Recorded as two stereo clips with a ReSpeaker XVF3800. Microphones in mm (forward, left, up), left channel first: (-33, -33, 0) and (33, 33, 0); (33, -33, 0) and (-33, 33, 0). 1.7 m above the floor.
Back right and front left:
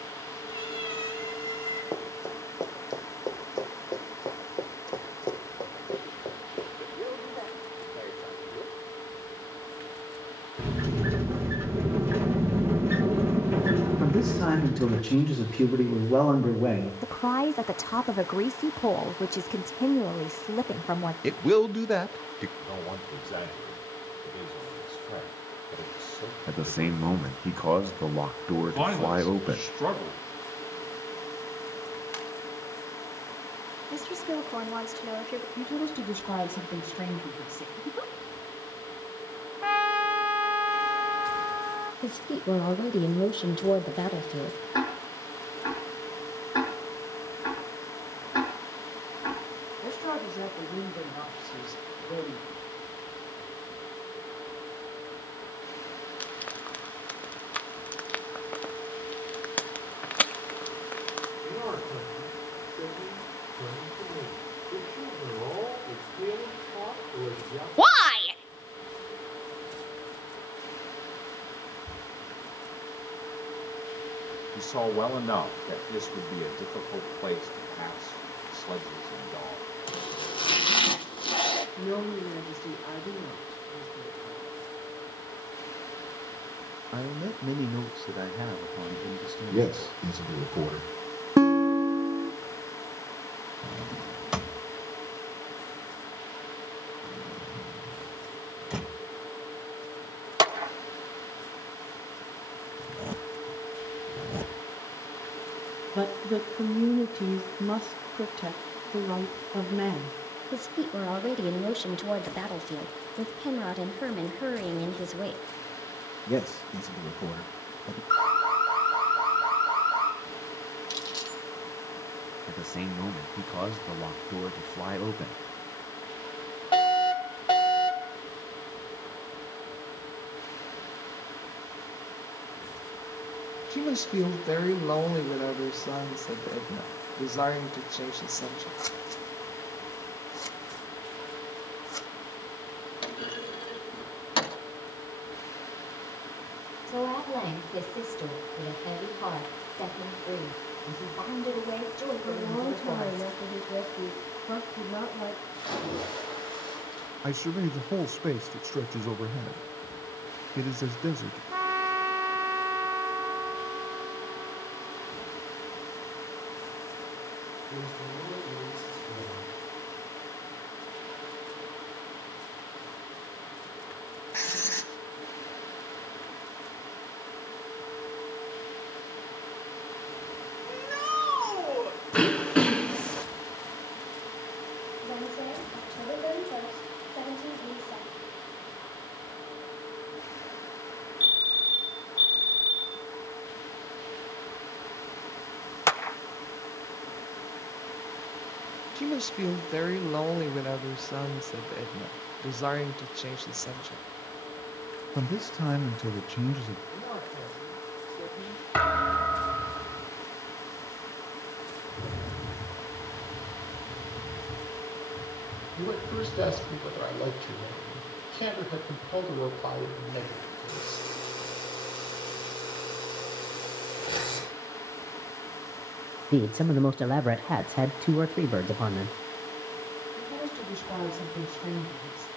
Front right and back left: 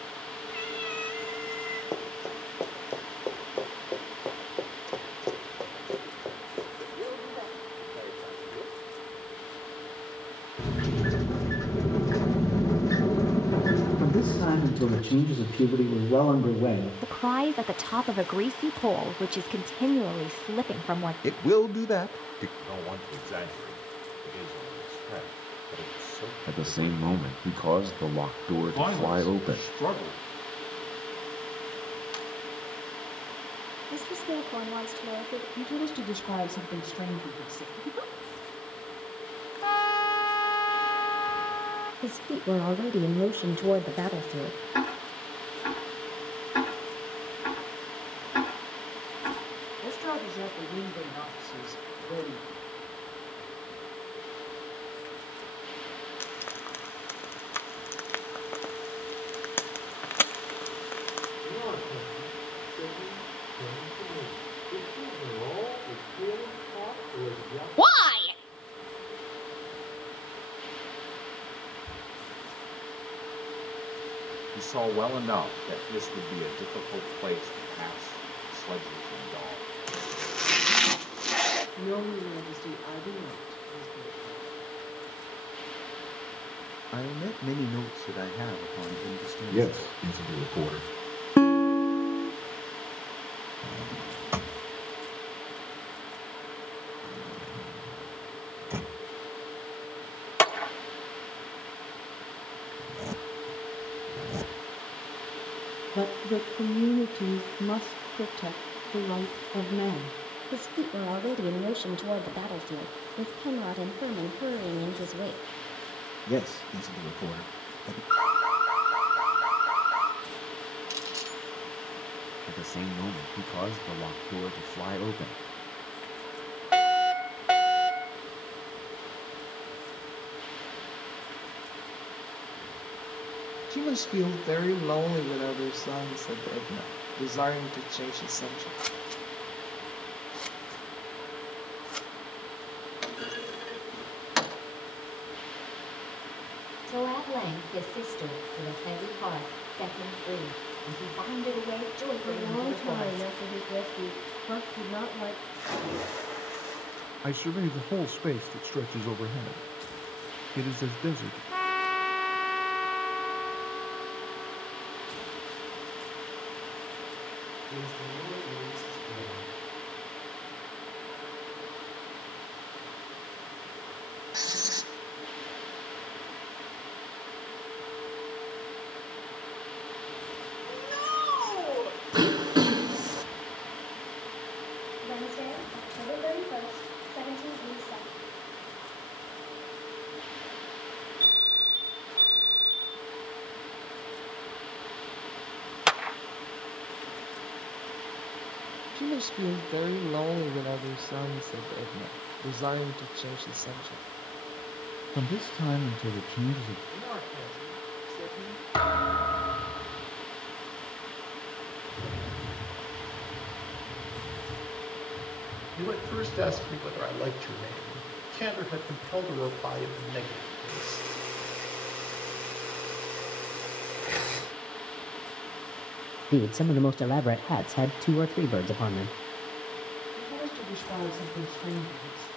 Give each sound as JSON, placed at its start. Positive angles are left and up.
{"t": 0.5, "sound": "a cat meowing", "azimuth_deg": -110, "distance_m": 5.0}
{"t": 1.9, "sound": "running footsteps", "azimuth_deg": -80, "distance_m": 2.5}
{"t": 6.8, "sound": "a man speaking", "azimuth_deg": 175, "distance_m": 4.5}
{"t": 10.6, "sound": "a sliding door", "azimuth_deg": -10, "distance_m": 1.1}
{"t": 14.0, "sound": "a man speaking", "azimuth_deg": -50, "distance_m": 3.5}
{"t": 17.0, "sound": "a woman speaking", "azimuth_deg": -155, "distance_m": 0.5}
{"t": 21.2, "sound": "a man speaking", "azimuth_deg": -40, "distance_m": 0.6}
{"t": 22.6, "sound": "a man speaking", "azimuth_deg": -155, "distance_m": 4.5}
{"t": 26.5, "sound": "a man speaking", "azimuth_deg": 110, "distance_m": 1.1}
{"t": 28.6, "sound": "a man speaking", "azimuth_deg": -35, "distance_m": 2.5}
{"t": 32.1, "sound": "a ringtone", "azimuth_deg": -75, "distance_m": 4.5}
{"t": 33.9, "sound": "a woman speaking", "azimuth_deg": 135, "distance_m": 1.9}
{"t": 35.6, "sound": "a woman speaking", "azimuth_deg": -70, "distance_m": 3.0}
{"t": 37.8, "sound": "a giggle", "azimuth_deg": 165, "distance_m": 1.0}
{"t": 39.6, "sound": "a trumpet", "azimuth_deg": -25, "distance_m": 1.7}
{"t": 42.0, "sound": "a woman speaking", "azimuth_deg": -160, "distance_m": 1.4}
{"t": 44.7, "sound": "ticking", "azimuth_deg": -90, "distance_m": 8.0}
{"t": 49.8, "sound": "a man speaking", "azimuth_deg": -95, "distance_m": 3.5}
{"t": 56.2, "sound": "frying", "azimuth_deg": -80, "distance_m": 0.6}
{"t": 61.4, "sound": "a man speaking", "azimuth_deg": -30, "distance_m": 4.5}
{"t": 67.8, "sound": "a shout", "azimuth_deg": -50, "distance_m": 0.9}
{"t": 71.9, "sound": "a thud", "azimuth_deg": -35, "distance_m": 6.0}
{"t": 74.5, "sound": "a man speaking", "azimuth_deg": -175, "distance_m": 1.8}
{"t": 79.9, "sound": "chopping", "azimuth_deg": -125, "distance_m": 1.2}
{"t": 81.8, "sound": "a woman speaking", "azimuth_deg": -85, "distance_m": 3.5}
{"t": 86.9, "sound": "a man speaking", "azimuth_deg": 10, "distance_m": 1.0}
{"t": 89.5, "sound": "a man speaking", "azimuth_deg": 75, "distance_m": 1.1}
{"t": 91.4, "sound": "a guitar", "azimuth_deg": 5, "distance_m": 0.8}
{"t": 93.6, "sound": "a drawer", "azimuth_deg": 115, "distance_m": 1.0}
{"t": 100.4, "sound": "a clap", "azimuth_deg": 15, "distance_m": 1.5}
{"t": 102.8, "sound": "a zipper", "azimuth_deg": 100, "distance_m": 1.0}
{"t": 106.0, "sound": "a woman speaking", "azimuth_deg": -35, "distance_m": 2.5}
{"t": 110.5, "sound": "a woman speaking", "azimuth_deg": 130, "distance_m": 1.7}
{"t": 116.3, "sound": "a man speaking", "azimuth_deg": -85, "distance_m": 1.4}
{"t": 118.1, "sound": "an alarm", "azimuth_deg": -105, "distance_m": 6.5}
{"t": 120.9, "sound": "keys jangling", "azimuth_deg": -175, "distance_m": 2.0}
{"t": 122.5, "sound": "a man speaking", "azimuth_deg": -30, "distance_m": 0.7}
{"t": 126.7, "sound": "a fire alarm", "azimuth_deg": -145, "distance_m": 3.0}
{"t": 133.7, "sound": "a woman speaking", "azimuth_deg": -85, "distance_m": 2.0}
{"t": 138.8, "sound": "scissors", "azimuth_deg": -120, "distance_m": 1.3}
{"t": 143.0, "sound": "a clunk", "azimuth_deg": -135, "distance_m": 2.5}
{"t": 146.9, "sound": "a woman speaking", "azimuth_deg": -90, "distance_m": 5.5}
{"t": 152.2, "sound": "a woman speaking", "azimuth_deg": -95, "distance_m": 3.0}
{"t": 155.5, "sound": "a splash", "azimuth_deg": -105, "distance_m": 8.0}
{"t": 157.2, "sound": "a man speaking", "azimuth_deg": 80, "distance_m": 0.6}
{"t": 161.5, "sound": "a trumpet", "azimuth_deg": 35, "distance_m": 0.7}
{"t": 167.7, "sound": "a man speaking", "azimuth_deg": -140, "distance_m": 10.0}
{"t": 174.3, "sound": "writing", "azimuth_deg": 165, "distance_m": 3.0}
{"t": 180.7, "sound": "a shout", "azimuth_deg": -55, "distance_m": 6.0}
{"t": 182.1, "sound": "throat clearing", "azimuth_deg": 150, "distance_m": 0.7}
{"t": 185.0, "sound": "a woman speaking", "azimuth_deg": -100, "distance_m": 9.5}
{"t": 191.2, "sound": "a fire alarm", "azimuth_deg": -170, "distance_m": 5.0}
{"t": 195.9, "sound": "a clap", "azimuth_deg": -150, "distance_m": 0.7}
{"t": 198.9, "sound": "a woman speaking", "azimuth_deg": 140, "distance_m": 0.8}
{"t": 205.2, "sound": "a man speaking", "azimuth_deg": -45, "distance_m": 0.9}
{"t": 206.9, "sound": "a man speaking", "azimuth_deg": -130, "distance_m": 4.5}
{"t": 208.7, "sound": "a thud", "azimuth_deg": -65, "distance_m": 4.0}
{"t": 211.9, "sound": "a rattle", "azimuth_deg": -100, "distance_m": 3.5}
{"t": 215.8, "sound": "a man speaking", "azimuth_deg": -130, "distance_m": 7.5}
{"t": 220.7, "sound": "a buzzer", "azimuth_deg": -120, "distance_m": 8.0}
{"t": 226.3, "sound": "a man speaking", "azimuth_deg": -25, "distance_m": 0.6}
{"t": 230.1, "sound": "a woman speaking", "azimuth_deg": -75, "distance_m": 7.5}